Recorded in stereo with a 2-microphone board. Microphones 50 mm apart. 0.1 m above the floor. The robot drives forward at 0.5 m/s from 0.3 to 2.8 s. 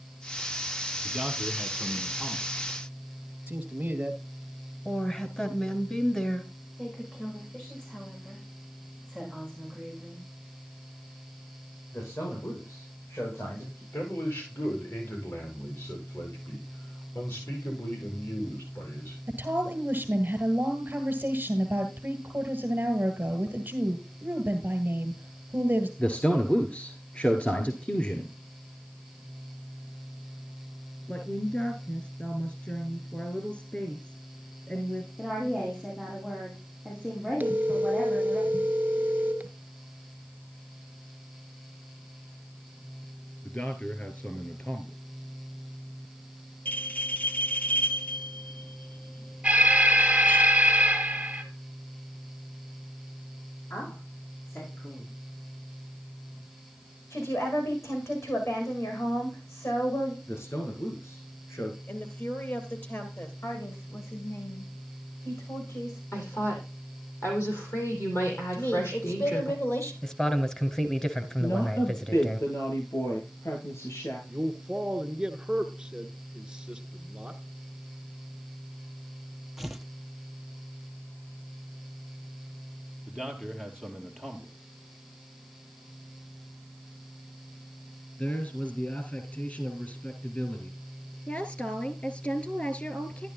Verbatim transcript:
The doctor had so many pumps. Seems to me that... Or had that man been there? They could kill the fishes, however, said Ozma gravely. The Stone of Roots showed signs of... Devilish good, ain't it, Lamley, said Fledgeby, unspeakably amused by his... A tall Englishman had a long conversation about three quarters of an hour ago with a Jew, Reuben by name, who lives... The Stone of Roots showed signs of fusion. But in darkness thou must journey for a little space, and with... Thénardier said not a word, and seemed ready for whatever the... The doctor had some in a tumble. Ah, said Prue. Should you ever be tempted to abandon your home, so will... The Stone of Roots showed... In the fury of the tempest. Argus was his name. He told Jason... I thought... I was afraid you might add Me, fresh it's danger. Been a revelation. This bottom was completely different from the Not one I had visited there. The naughty boy, practiced the shack. You'll fall and get hurt, said his sister-in-law. The doctor had some in a tumble. Theirs was the affectation of respectability. Yes, Dolly, as gentle as your own kitten.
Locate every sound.
1.0 s a man speaking: 5° right (ahead or behind), 3 m
3.5 s a man speaking: 25° right (ahead or behind), 1.3 m
4.8 s a woman speaking: 15° left (ahead or behind), 1.2 m
6.8 s a woman speaking: 20° left (ahead or behind), 8 m
11.9 s a man speaking: 75° left (ahead or behind), 6.5 m
13.9 s a man speaking: 75° left (ahead or behind), 9 m
19.3 s a woman speaking: 40° right (ahead or behind), 1.8 m
26.0 s a man speaking: 25° left (ahead or behind), 1.4 m
31.1 s a woman speaking: 25° left (ahead or behind), 1.9 m
35.2 s a woman speaking: 25° left (ahead or behind), 6.5 m
37.4 s a phone ringing: 35° right (ahead or behind), 1.0 m
43.4 s a man speaking: 30° left (ahead or behind), 2 m
46.6 s a bell: 35° left (ahead or behind), 0.7 m
49.4 s an alarm: 15° right (ahead or behind), 2 m
53.7 s a woman speaking: 60° left (ahead or behind), 7 m
57.1 s a woman speaking: 80° left, 7 m
60.3 s a man speaking: 65° left (ahead or behind), 5 m
61.9 s a woman speaking: 50° left (ahead or behind), 2 m
63.4 s a woman speaking: 80° left, 6.5 m
66.1 s a woman speaking: 70° left (ahead or behind), 4.5 m
68.5 s a woman speaking: 65° left (ahead or behind), 3 m
70.0 s a man speaking: 15° left (ahead or behind), 1.1 m
71.4 s a woman speaking: 70° left (ahead or behind), 7.5 m
74.3 s a man speaking: 15° right (ahead or behind), 1.2 m
79.6 s tearing paper: 5° right (ahead or behind), 0.8 m
83.1 s a man speaking: 15° left (ahead or behind), 2 m
88.2 s a man speaking: 30° left (ahead or behind), 2.0 m
91.3 s a woman speaking: 30° left (ahead or behind), 1.8 m